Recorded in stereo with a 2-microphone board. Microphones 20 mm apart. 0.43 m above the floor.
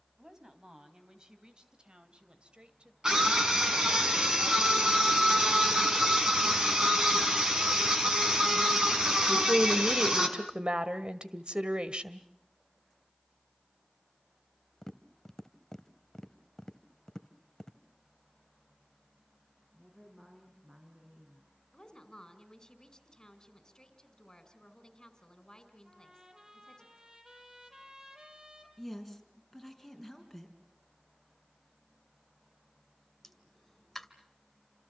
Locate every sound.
0.2 s a woman speaking: 25° right (ahead or behind), 3.5 m; by 2.9 s 50° right (ahead or behind), 2.5 m
3.0 s a scream: 30° right (ahead or behind), 5 m
9.3 s a woman speaking: 45° right (ahead or behind), 1.6 m
14.8 s tapping: 20° left (ahead or behind), 1.2 m
19.7 s a woman speaking: 15° right (ahead or behind), 4 m
21.7 s a woman speaking: 25° left (ahead or behind), 3.5 m
25.9 s a trumpet: 30° right (ahead or behind), 3.5 m
28.8 s a woman speaking: centre (ahead or behind), 4.5 m
33.2 s a pop: 10° left (ahead or behind), 2 m